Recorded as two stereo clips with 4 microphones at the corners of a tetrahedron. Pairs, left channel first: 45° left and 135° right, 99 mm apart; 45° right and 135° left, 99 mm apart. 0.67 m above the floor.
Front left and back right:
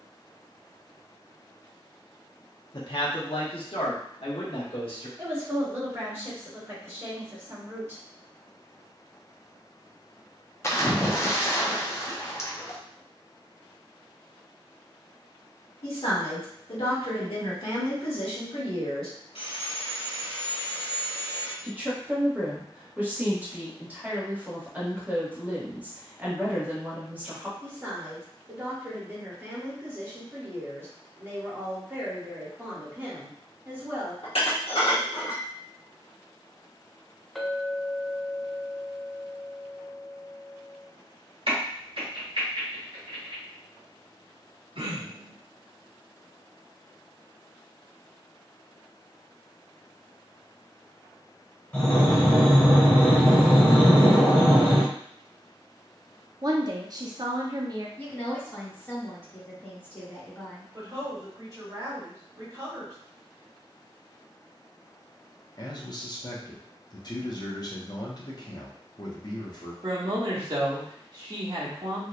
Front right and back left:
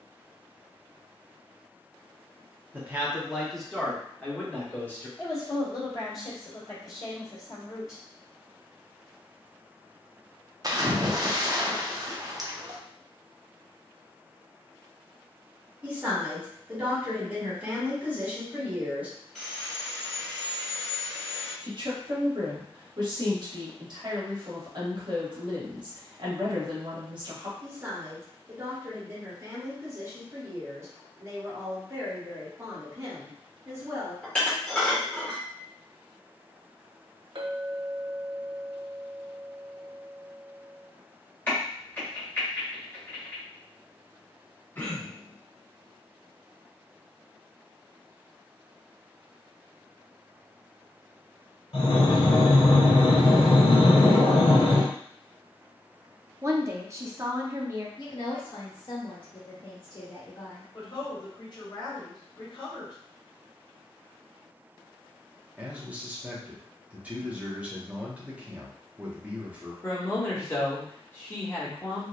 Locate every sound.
2.7 s a man speaking: 70° left, 0.8 m; by 5.1 s 25° left, 1.6 m
5.2 s a woman speaking: 80° right, 2.0 m
10.6 s a splash: 100° left, 0.6 m
15.8 s a woman speaking: 60° left, 1.7 m
19.4 s sawing: 40° left, 1.7 m
21.6 s a woman speaking: 155° left, 1.3 m
27.6 s a woman speaking: 175° left, 1.3 m
34.2 s dishes clattering: 35° left, 1.2 m
37.4 s a clink: 130° left, 1.5 m
41.5 s a crack: 110° right, 1.5 m
44.8 s throat clearing: 115° right, 2 m
51.7 s breathing: 35° right, 1.7 m
56.4 s a woman speaking: 170° right, 0.7 m
58.0 s a woman speaking: 25° right, 1.6 m
60.7 s a woman speaking: 85° right, 1.9 m
65.6 s a man speaking: 65° left, 0.9 m
69.8 s a man speaking: 100° right, 1.5 m